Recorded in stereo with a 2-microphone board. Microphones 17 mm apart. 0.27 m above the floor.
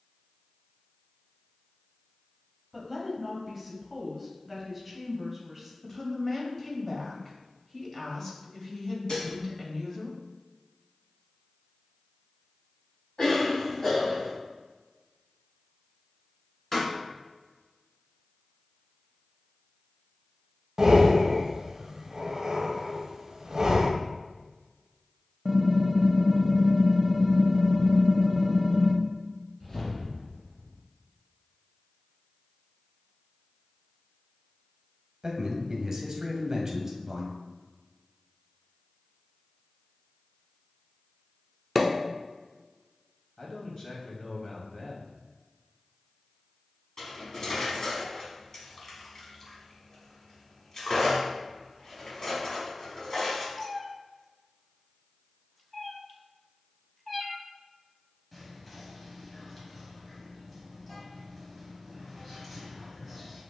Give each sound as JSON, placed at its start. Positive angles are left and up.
{"t": 2.7, "sound": "a woman speaking", "side_deg": -5, "distance_m": 1.3}
{"t": 5.8, "sound": "a woman speaking", "side_deg": 20, "distance_m": 1.1}
{"t": 9.1, "sound": "dishes clattering", "side_deg": 65, "distance_m": 1.4}
{"t": 13.2, "sound": "a cough", "side_deg": 50, "distance_m": 1.7}
{"t": 16.7, "sound": "a pop", "side_deg": 15, "distance_m": 1.7}
{"t": 20.8, "sound": "breathing", "side_deg": -35, "distance_m": 0.9}
{"t": 25.4, "sound": "typing on a keyboard", "side_deg": -5, "distance_m": 0.7}
{"t": 29.6, "sound": "a whoosh", "side_deg": 25, "distance_m": 2.0}
{"t": 35.2, "sound": "a man speaking", "side_deg": -35, "distance_m": 1.1}
{"t": 41.8, "sound": "a pop", "side_deg": 15, "distance_m": 0.7}
{"t": 43.4, "sound": "a man speaking", "side_deg": 35, "distance_m": 1.3}
{"t": 47.0, "sound": "cutlery clinking", "side_deg": 35, "distance_m": 1.2}
{"t": 53.6, "sound": "a cat meowing", "side_deg": 10, "distance_m": 0.7}
{"t": 58.3, "sound": "whispering", "side_deg": 5, "distance_m": 2.0}